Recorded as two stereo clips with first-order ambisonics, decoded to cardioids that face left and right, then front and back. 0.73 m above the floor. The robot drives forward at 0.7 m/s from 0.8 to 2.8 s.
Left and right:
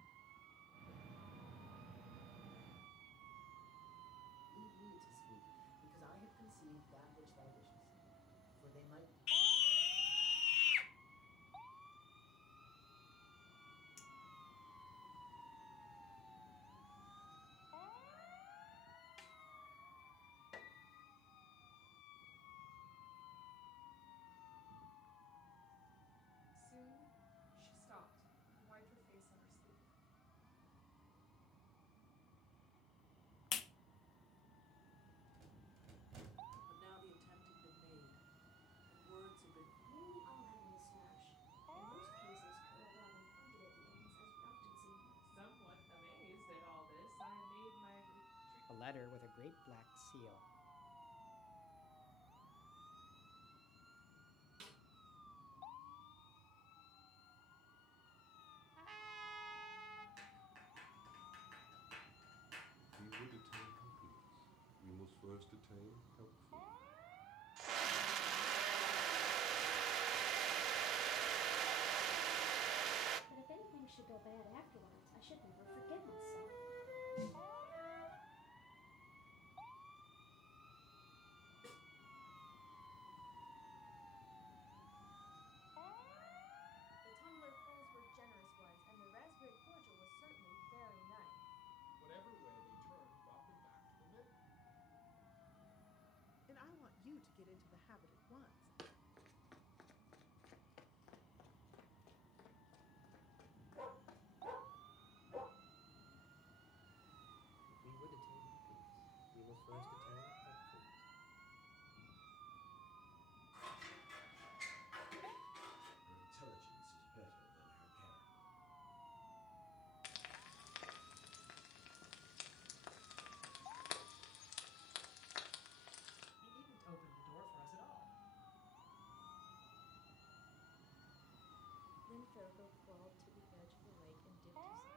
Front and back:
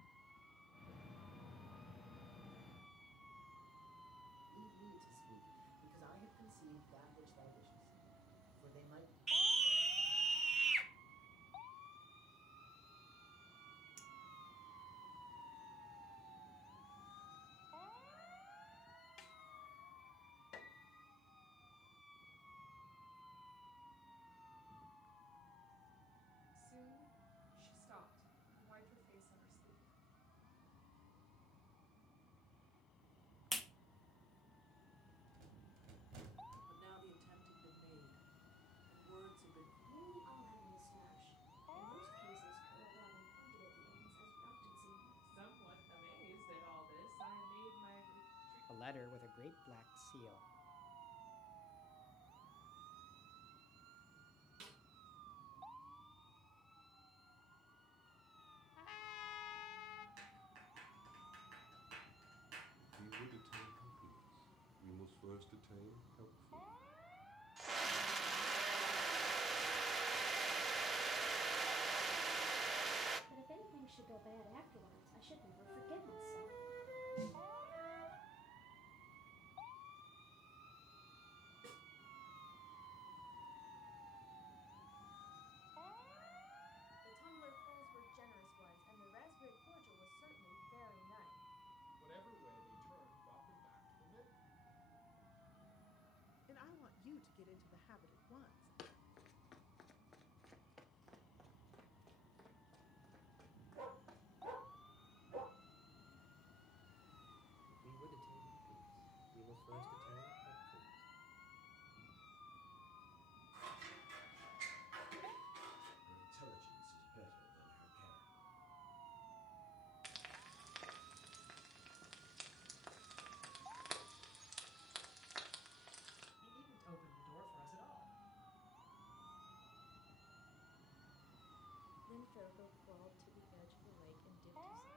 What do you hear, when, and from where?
4.5 s a man speaking: 165° right, 3 m
9.3 s a scream: 115° left, 1.4 m
14.0 s a clink: 160° left, 1.3 m
19.2 s a snare drum: 20° left, 1.0 m
20.5 s a piano: 25° left, 0.7 m
26.6 s a woman speaking: 150° right, 4 m
33.5 s a clap: 100° left, 0.8 m
35.1 s a rattle: 145° right, 2 m
36.7 s a woman speaking: 150° right, 2 m
39.9 s a woman speaking: 140° right, 3.5 m
45.2 s a woman speaking: 160° right, 2.5 m
48.7 s a man speaking: 65° left, 0.5 m
54.6 s a snare drum: 140° right, 3 m
58.8 s a trumpet: 25° right, 0.8 m
60.2 s a clap: 145° right, 4.5 m
62.8 s a man speaking: 150° right, 1.6 m
67.6 s a scream: 120° right, 0.6 m
73.3 s a woman speaking: 105° left, 1.4 m
75.6 s a flute: 140° right, 4.5 m
77.2 s a snare drum: 165° left, 4 m
81.6 s a snare drum: 170° right, 6.5 m
87.0 s a woman speaking: 40° left, 1.5 m
92.0 s a man speaking: 95° left, 3 m
96.5 s a woman speaking: 35° left, 0.7 m
98.8 s running footsteps: 35° right, 0.9 m; by 104.8 s 115° left, 3 m
103.8 s a dog barking: 175° right, 4.5 m
107.7 s a man speaking: 120° left, 1.8 m
113.5 s scissors: 175° right, 3.5 m
116.0 s a man speaking: 165° right, 4 m
120.0 s frying: 110° left, 1.1 m
126.4 s a man speaking: 95° left, 2.5 m
132.1 s a woman speaking: 20° left, 0.9 m